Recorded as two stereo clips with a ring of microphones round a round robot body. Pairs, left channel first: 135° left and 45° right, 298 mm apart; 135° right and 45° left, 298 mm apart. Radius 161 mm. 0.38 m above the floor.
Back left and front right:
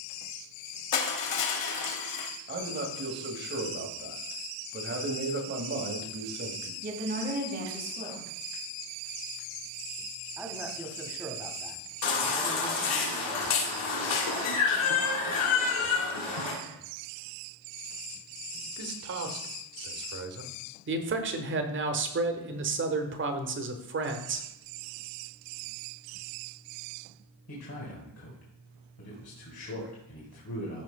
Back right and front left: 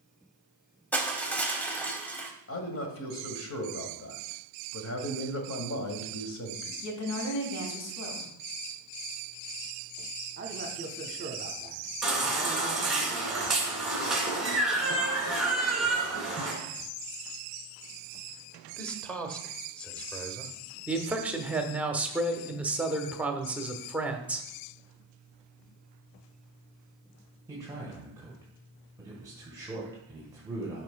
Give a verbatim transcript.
I did not feel so sure about that, but having made up my mind to be a centipede. Yet the northern advance was slow. I did not feel so sure about that. This task, says Fraser. The infection had now spread in the southern provinces of France. He tried on the coat, but it was too short, and he threw it off.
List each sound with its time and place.
0.9 s crushing: 140° left, 1.3 m
2.5 s a man speaking: 95° right, 1.8 m
6.8 s a woman speaking: 105° right, 2.5 m
10.4 s a man speaking: 35° left, 1.2 m
12.0 s a baby crying: 135° left, 2.5 m
18.8 s a man speaking: 50° right, 1.2 m
20.9 s a man speaking: 40° right, 1.2 m
27.5 s a man speaking: 120° left, 2.5 m